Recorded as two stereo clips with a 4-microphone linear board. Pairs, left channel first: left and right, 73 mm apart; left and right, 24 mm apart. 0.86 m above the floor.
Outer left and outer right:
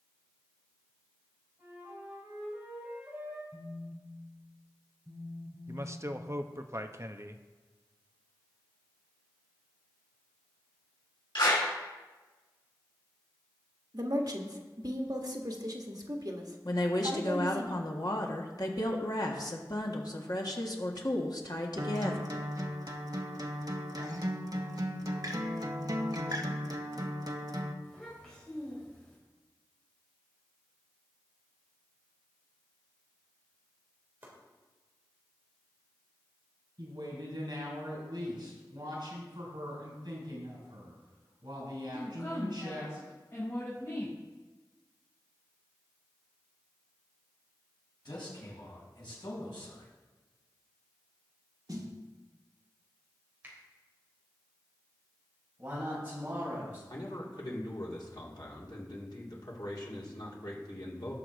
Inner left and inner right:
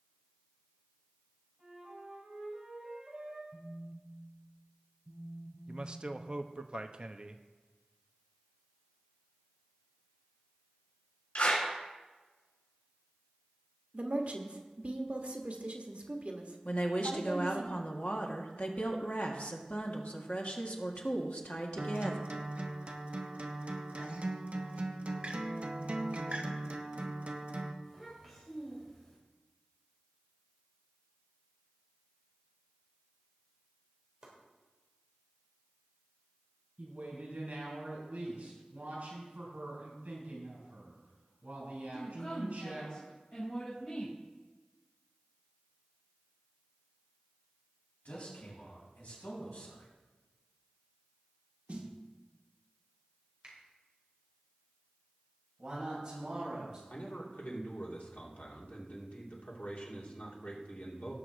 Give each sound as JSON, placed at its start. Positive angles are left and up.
{"t": 1.6, "sound": "a flute", "side_deg": -20, "distance_m": 5.5}
{"t": 3.5, "sound": "a phone buzzing", "side_deg": -10, "distance_m": 1.1}
{"t": 5.7, "sound": "a man speaking", "side_deg": -40, "distance_m": 0.7}
{"t": 11.3, "sound": "a clap", "side_deg": 80, "distance_m": 6.0}
{"t": 13.9, "sound": "a woman speaking", "side_deg": -60, "distance_m": 1.4}
{"t": 16.6, "sound": "a woman speaking", "side_deg": 60, "distance_m": 1.5}
{"t": 21.8, "sound": "a guitar", "side_deg": -55, "distance_m": 1.0}
{"t": 27.8, "sound": "a child speaking", "side_deg": 10, "distance_m": 3.0}
{"t": 34.2, "sound": "chopping", "side_deg": -25, "distance_m": 3.0}
{"t": 36.8, "sound": "a woman speaking", "side_deg": -75, "distance_m": 6.0}
{"t": 41.9, "sound": "a woman speaking", "side_deg": 40, "distance_m": 3.5}
{"t": 48.0, "sound": "a man speaking", "side_deg": 80, "distance_m": 5.0}
{"t": 51.7, "sound": "a snare drum", "side_deg": -55, "distance_m": 1.9}
{"t": 53.4, "sound": "a finger snap", "side_deg": -25, "distance_m": 3.0}
{"t": 55.6, "sound": "a man speaking", "side_deg": -25, "distance_m": 6.0}
{"t": 56.9, "sound": "a man speaking", "side_deg": 65, "distance_m": 2.5}